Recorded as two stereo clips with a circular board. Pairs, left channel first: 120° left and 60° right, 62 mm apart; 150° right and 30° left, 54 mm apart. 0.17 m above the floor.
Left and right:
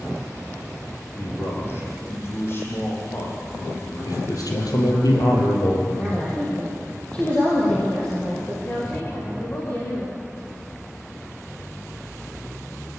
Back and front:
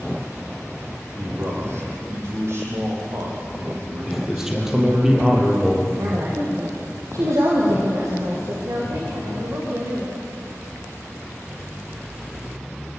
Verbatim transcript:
If this gentleman be honorable. I reckon so. She was only taking us a place with no picnic, and we will be agreeing.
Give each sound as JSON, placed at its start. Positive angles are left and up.
{"t": 1.2, "sound": "a man speaking", "azimuth_deg": 65, "distance_m": 8.5}
{"t": 4.1, "sound": "a man speaking", "azimuth_deg": 110, "distance_m": 6.0}
{"t": 6.0, "sound": "a woman speaking", "azimuth_deg": 45, "distance_m": 6.0}
{"t": 8.6, "sound": "a woman speaking", "azimuth_deg": 65, "distance_m": 9.5}